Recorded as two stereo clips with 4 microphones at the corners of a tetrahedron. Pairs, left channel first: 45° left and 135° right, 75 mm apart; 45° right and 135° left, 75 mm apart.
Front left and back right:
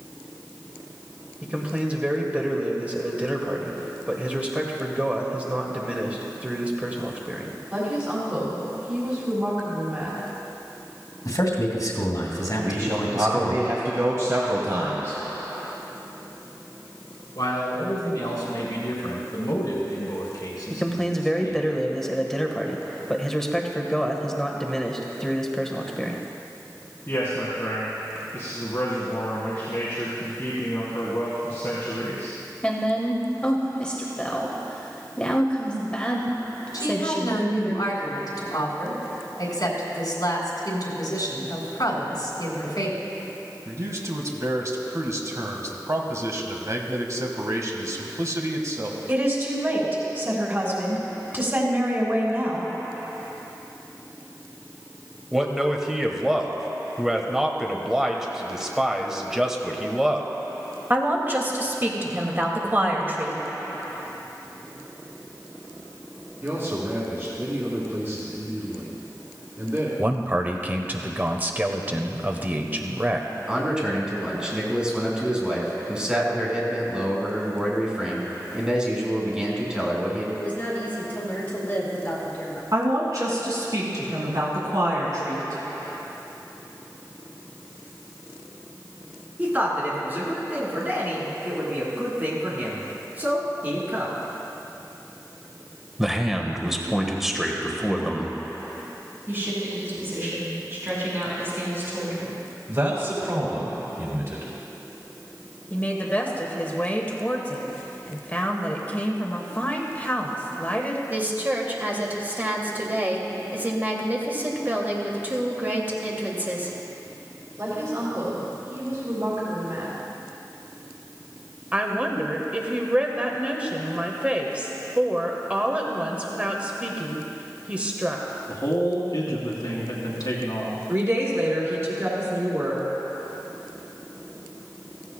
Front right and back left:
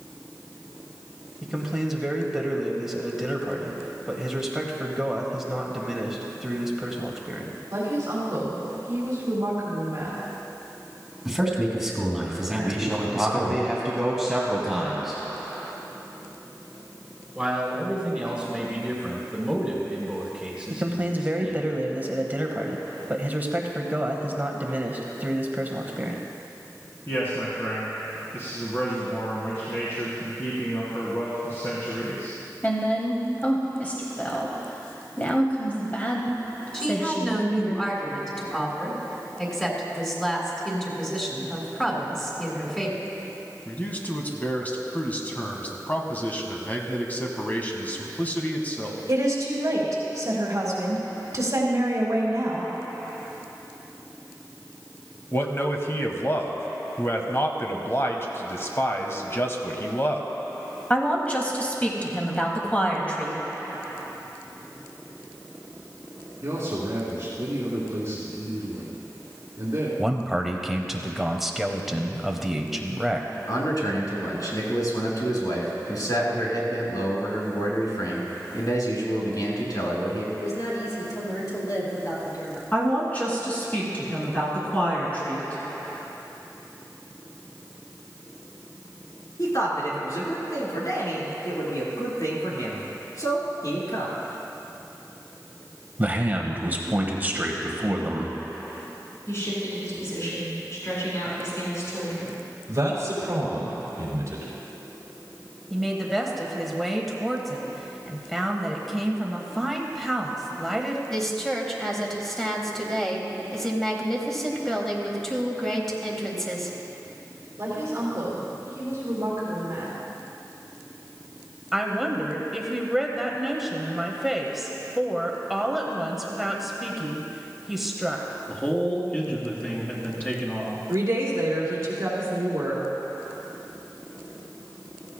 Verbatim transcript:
He complains very bitterly of this at a dinner party, but his respect for Goa has not diminished through his personal experience. Like his uncle, he was remarkably mad. The first week of school life is empty. We shall probably have to go several times. While everything else may be different, the motive in both cases... He complains very bitterly of this at a dinner party, but his respect for Goa has not diminished through his personal experience. Yes, my friend. This is a reservoir in which nature has been keeping up her wealth for centuries. And then, oh, Mister Bell, now comes the bad. She had no new argument to offer, except this last interposition of Providence in her favor. Reduced to its barest, crudest terms, the proposition of magnetic separation is simplicity itself. It is too late, said her husband, to send Mary away now. What knoweth he of love, who hath not been obliged to despise just what he loved? I want just to speak to him about the choir tree. He also ravaged many other places in New England. And then one party came to the gaunt skeleton of the ancient wreck. On returning to lunch, Nicholas went up to his wife, who sat with her head bent low over her embroidery frame, and as usual began to tell her what he... It was not easy to learn to live without the dirt. I want just to speak to him about the choir treat. He thought that if it was a good thing for Danny, it would be a good thing for him. So he'd come. The hand was pointed straight before them. He shifted his position, stretching out his hands toward her. That's the problem, he admitted. He made the best of his way towards it, and found that it came from a fine palace lighted... This church, as it stands today, is a magnificent building with two great entrances. Like his uncle, he was remarkably mad. I wondered if you read that notion in my face, for, all at once, without speaking, he struck. The whole edge of the thing had been taken off. Three days later, he took up his new work.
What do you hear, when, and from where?
1.4 s a man speaking: 155° right, 1.4 m
7.7 s a woman speaking: 165° left, 3 m
11.2 s a man speaking: 50° left, 2.5 m
12.6 s a man speaking: 145° right, 1.4 m
17.4 s a man speaking: 45° left, 2 m
20.7 s a man speaking: 120° left, 1.1 m
27.1 s a man speaking: straight ahead, 2.5 m
32.6 s a woman speaking: 15° right, 1.2 m
36.7 s a woman speaking: 35° left, 3 m
43.6 s a man speaking: 105° right, 1.4 m
49.1 s a woman speaking: 170° left, 3 m
55.3 s a man speaking: 55° right, 1.1 m
60.9 s a woman speaking: 100° right, 1.6 m
66.4 s a man speaking: 175° left, 3 m
70.0 s a man speaking: 145° right, 0.9 m
73.5 s a man speaking: 60° right, 3 m
80.3 s a woman speaking: 20° right, 4.5 m
82.7 s a woman speaking: 110° right, 3 m
89.4 s a man speaking: 75° right, 3.5 m
96.0 s a man speaking: 145° left, 1.2 m
99.3 s a woman speaking: 85° right, 3.5 m
102.7 s a man speaking: straight behind, 4 m
105.7 s a woman speaking: 45° left, 1.3 m
111.1 s a woman speaking: 120° right, 1.6 m
117.6 s a woman speaking: straight behind, 4.5 m
121.7 s a woman speaking: 145° right, 1.1 m
128.5 s a man speaking: 25° left, 2.5 m
130.9 s a woman speaking: 175° left, 3.5 m